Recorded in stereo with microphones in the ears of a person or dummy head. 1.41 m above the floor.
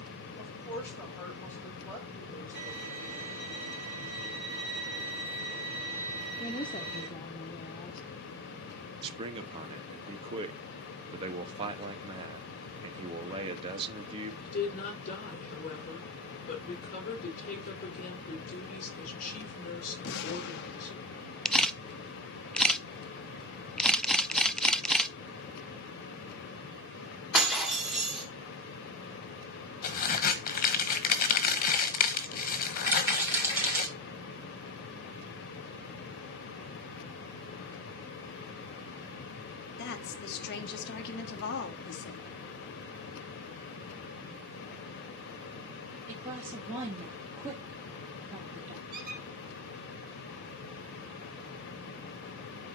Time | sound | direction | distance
0.4 | a woman speaking | 5° left (ahead or behind) | 5 m
2.5 | a violin | 55° right (ahead or behind) | 3 m
6.4 | a woman speaking | 25° left (ahead or behind) | 1.0 m
9.0 | a man speaking | 30° right (ahead or behind) | 1.2 m
14.4 | a woman speaking | 40° left (ahead or behind) | 4.5 m
20.0 | an explosion | 55° left (ahead or behind) | 1.1 m
21.4 | a camera shutter | 5° left (ahead or behind) | 0.5 m
27.3 | breaking glass | centre (ahead or behind) | 1.5 m
29.8 | a crack | 50° left (ahead or behind) | 1.1 m
32.9 | a rattle | 15° right (ahead or behind) | 2.5 m
39.8 | a woman speaking | 55° left (ahead or behind) | 1.2 m
46.1 | a woman speaking | 15° right (ahead or behind) | 2.5 m
48.9 | a squeak | 50° right (ahead or behind) | 1.6 m